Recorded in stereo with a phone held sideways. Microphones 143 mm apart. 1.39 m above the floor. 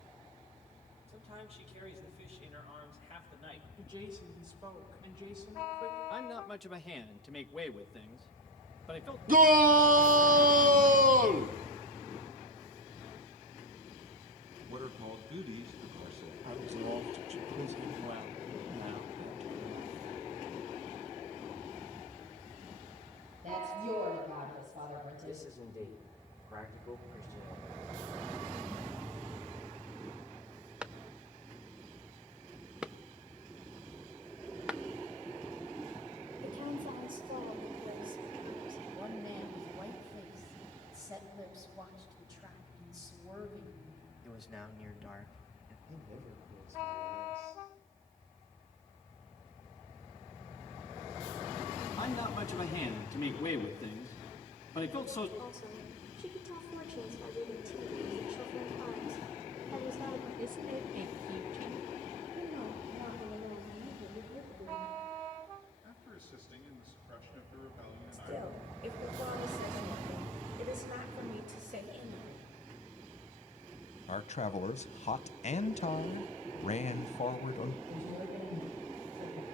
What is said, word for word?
Sometimes she carries the fish in her arms half the night. To Jason, he spoke, and Jason quick. I'm not much of a hand to make way with things, but I felt. Goal! What are called duties are said. I resolved to please him well. Now. That's your legatus, Father Brenton. This is indeed practical Christianity. The town sounds full of the place. One man with white face, set lips watched the track and swerving. It was now near dark, and he never feels I'm not much of a hand to make way with things, but I felt so. Also, she could tell fortunes by reading tea leaves and shuffling cards. And was not. Isn't it a future? No, not in a man. After assisting in the suppression of the rebellion in Still, Ireland. If the father says nothing, it is not for me to say anything. Our travelers, hot and tired, ran forward on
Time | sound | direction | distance
1.1 | a man speaking | 50° right (ahead or behind) | 5.5 m
3.8 | a woman speaking | 30° right (ahead or behind) | 5.5 m
6.1 | a man speaking | centre (ahead or behind) | 1.4 m
9.3 | a shout | 75° right (ahead or behind) | 1.4 m
14.7 | a man speaking | 45° right (ahead or behind) | 1.7 m
16.4 | a woman speaking | 50° right (ahead or behind) | 1.5 m
23.4 | a woman speaking | 65° right (ahead or behind) | 7.5 m
25.2 | a man speaking | 25° right (ahead or behind) | 4.5 m
30.8 | a clap | 5° right (ahead or behind) | 0.5 m
36.4 | a woman speaking | 80° right | 6 m
38.9 | a woman speaking | 25° right (ahead or behind) | 8.5 m
44.2 | a man speaking | centre (ahead or behind) | 2.5 m
45.9 | a man speaking | 60° right (ahead or behind) | 5 m
52.0 | a man speaking | 20° left (ahead or behind) | 3 m
55.4 | a woman speaking | 5° right (ahead or behind) | 4.5 m
60.4 | a woman speaking | 75° right (ahead or behind) | 1.3 m
62.3 | a woman speaking | 85° right | 5 m
65.8 | a man speaking | 35° right (ahead or behind) | 8.5 m
68.1 | a woman speaking | 65° right (ahead or behind) | 5.5 m
74.1 | a man speaking | 55° left (ahead or behind) | 0.7 m
77.9 | a woman speaking | 75° right (ahead or behind) | 6.5 m